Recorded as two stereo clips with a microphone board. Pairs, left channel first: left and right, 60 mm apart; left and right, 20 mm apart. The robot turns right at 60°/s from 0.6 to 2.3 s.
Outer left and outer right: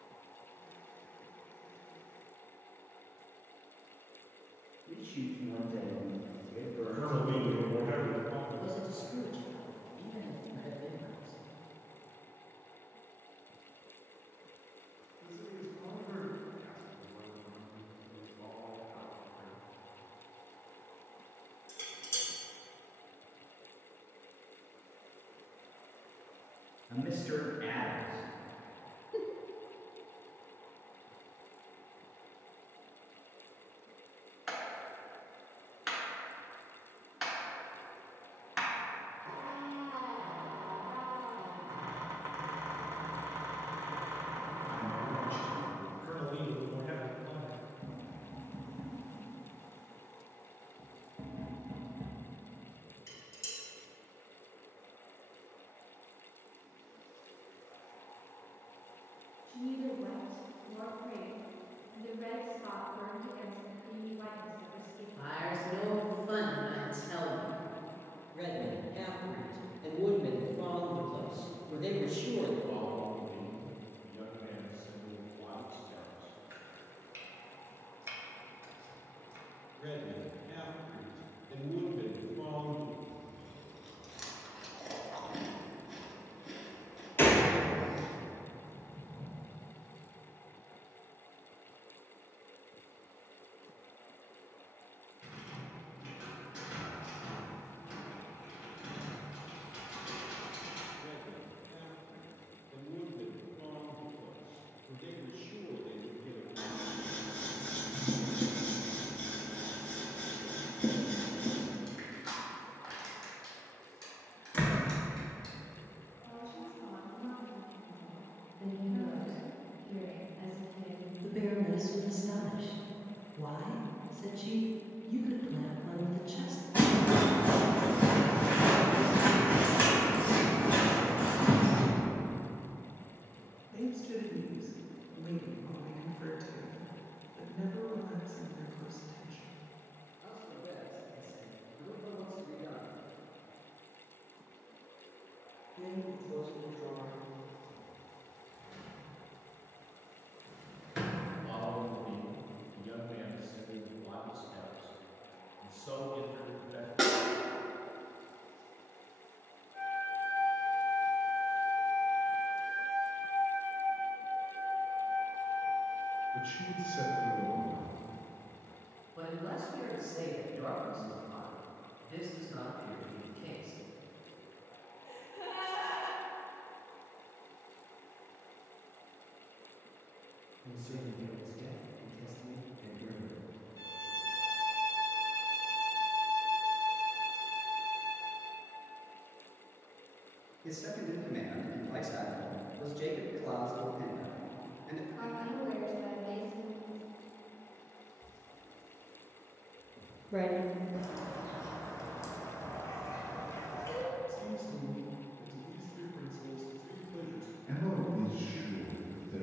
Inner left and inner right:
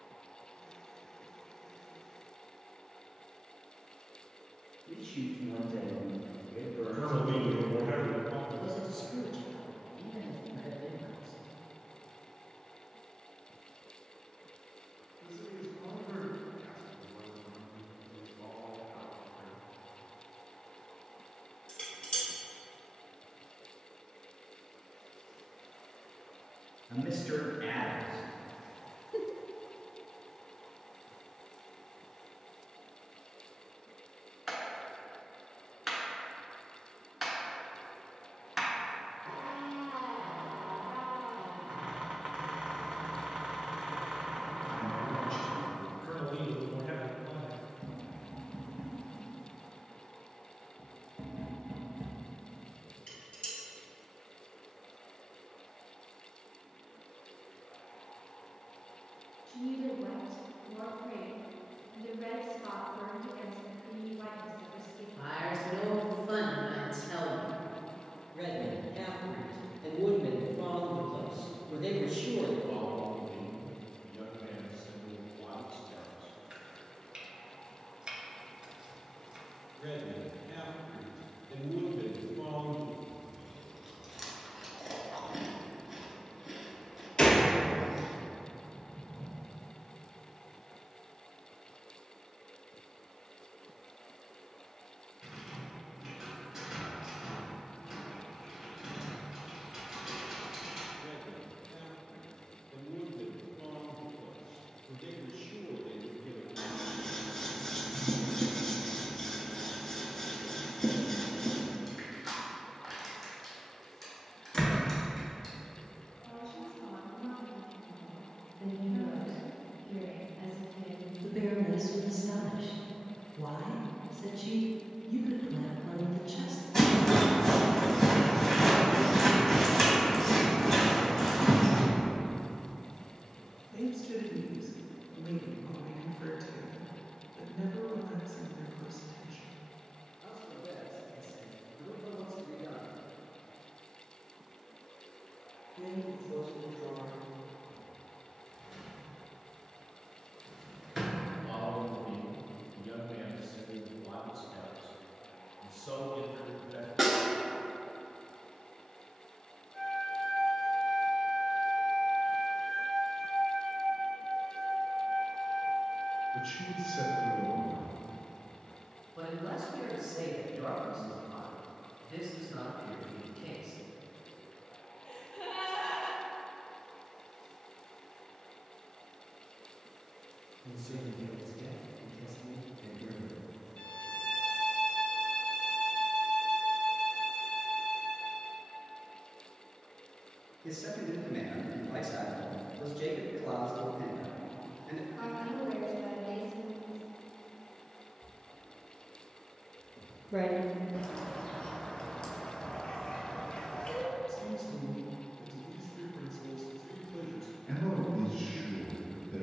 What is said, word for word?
Because of being even more careful. The city is covered in castles where the money is all out there. A Mister Adams. Colonel Lee with more heavy diplomacy. Geneva wept, Laura prayed, and a red spot burned against the creamy whiteness of her skin. Fire's no fun, I tell you. Redmen, half-breeds, and woodmen thronged the place, where they were sure that... While Lee, a young man, assembled wild sparrows. Redmen, half-breeds, and woodmen thronged the... Redmen, half-breeds, and woodmen thronged the place, where they were sure they would get a good... While she was gone, Marmaduke came home. Then he rose, peering as if he had been... The Baroness was astonished. "Why," said she, "you could plant one with a chest..." They stood at ease, waiting while they conferred together, but never relaxing their close attention. "As for beds," he said, "I don't know what's to be done." "Maybe we throw them in the jar." Following Lee, a young man assembled wild sparrows, and so entered the confectionery. But she had set through the window. But unless we are to say that darkness is upon them, this does not appear to be the case. Concerning Harry's death and testament and burial. His second-in-command, Vice Admiral, was Jacob Claus Dopenda, and... I'm unawares that I may seem mis... Ready. Seems to me that to these three principals, three pleasures... Emma is sure that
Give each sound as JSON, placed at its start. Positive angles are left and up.
{"t": 4.9, "sound": "a man speaking", "side_deg": 40, "distance_m": 1.7}
{"t": 6.9, "sound": "a man speaking", "side_deg": -25, "distance_m": 1.8}
{"t": 8.5, "sound": "a man speaking", "side_deg": 20, "distance_m": 1.1}
{"t": 15.2, "sound": "a man speaking", "side_deg": 20, "distance_m": 1.3}
{"t": 21.7, "sound": "dishes clattering", "side_deg": 45, "distance_m": 1.4}
{"t": 26.9, "sound": "a man speaking", "side_deg": 25, "distance_m": 1.5}
{"t": 29.1, "sound": "a giggle", "side_deg": 15, "distance_m": 0.6}
{"t": 34.5, "sound": "a clap", "side_deg": -5, "distance_m": 0.9}
{"t": 39.2, "sound": "a squeak", "side_deg": -55, "distance_m": 0.7}
{"t": 44.7, "sound": "a man speaking", "side_deg": 35, "distance_m": 1.8}
{"t": 46.0, "sound": "a man speaking", "side_deg": 20, "distance_m": 1.4}
{"t": 47.8, "sound": "tapping", "side_deg": -45, "distance_m": 0.9}
{"t": 53.1, "sound": "dishes clattering", "side_deg": 55, "distance_m": 1.6}
{"t": 59.5, "sound": "a woman speaking", "side_deg": 25, "distance_m": 1.2}
{"t": 65.2, "sound": "a woman speaking", "side_deg": 20, "distance_m": 1.4}
{"t": 68.3, "sound": "a man speaking", "side_deg": -5, "distance_m": 2.0}
{"t": 72.7, "sound": "a man speaking", "side_deg": 45, "distance_m": 1.5}
{"t": 76.5, "sound": "chopping", "side_deg": -45, "distance_m": 0.8}
{"t": 79.8, "sound": "a man speaking", "side_deg": 5, "distance_m": 1.3}
{"t": 83.1, "sound": "chewing", "side_deg": -5, "distance_m": 0.7}
{"t": 87.2, "sound": "a gunshot", "side_deg": 40, "distance_m": 0.7}
{"t": 88.5, "sound": "knocking", "side_deg": 15, "distance_m": 1.3}
{"t": 95.2, "sound": "a rattle", "side_deg": -15, "distance_m": 1.4}
{"t": 101.0, "sound": "a man speaking", "side_deg": 25, "distance_m": 1.2}
{"t": 106.6, "sound": "scissors", "side_deg": 25, "distance_m": 0.6}
{"t": 111.9, "sound": "crushing", "side_deg": 5, "distance_m": 1.9}
{"t": 114.5, "sound": "a door slam", "side_deg": 30, "distance_m": 0.9}
{"t": 116.2, "sound": "a woman speaking", "side_deg": 40, "distance_m": 1.4}
{"t": 118.6, "sound": "a woman speaking", "side_deg": 15, "distance_m": 1.2}
{"t": 121.2, "sound": "a woman speaking", "side_deg": 0, "distance_m": 1.3}
{"t": 126.7, "sound": "a rattle", "side_deg": 25, "distance_m": 1.6}
{"t": 131.9, "sound": "writing", "side_deg": 5, "distance_m": 0.5}
{"t": 133.7, "sound": "a woman speaking", "side_deg": 10, "distance_m": 1.1}
{"t": 140.2, "sound": "a man speaking", "side_deg": 25, "distance_m": 1.2}
{"t": 145.8, "sound": "a drawer", "side_deg": -5, "distance_m": 1.1}
{"t": 151.4, "sound": "a man speaking", "side_deg": 0, "distance_m": 1.7}
{"t": 157.0, "sound": "a snare drum", "side_deg": 0, "distance_m": 0.6}
{"t": 159.7, "sound": "a flute", "side_deg": 10, "distance_m": 0.6}
{"t": 166.3, "sound": "a man speaking", "side_deg": 25, "distance_m": 1.1}
{"t": 169.2, "sound": "a man speaking", "side_deg": -20, "distance_m": 1.1}
{"t": 175.1, "sound": "a gasp", "side_deg": 55, "distance_m": 0.6}
{"t": 180.6, "sound": "a man speaking", "side_deg": -5, "distance_m": 1.6}
{"t": 183.8, "sound": "a violin", "side_deg": 75, "distance_m": 0.9}
{"t": 190.6, "sound": "a man speaking", "side_deg": -5, "distance_m": 1.4}
{"t": 195.1, "sound": "a woman speaking", "side_deg": 5, "distance_m": 1.3}
{"t": 198.2, "sound": "writing", "side_deg": 0, "distance_m": 0.6}
{"t": 200.9, "sound": "a bird", "side_deg": 60, "distance_m": 0.6}
{"t": 204.3, "sound": "a man speaking", "side_deg": 15, "distance_m": 1.4}
{"t": 207.7, "sound": "a man speaking", "side_deg": 35, "distance_m": 1.8}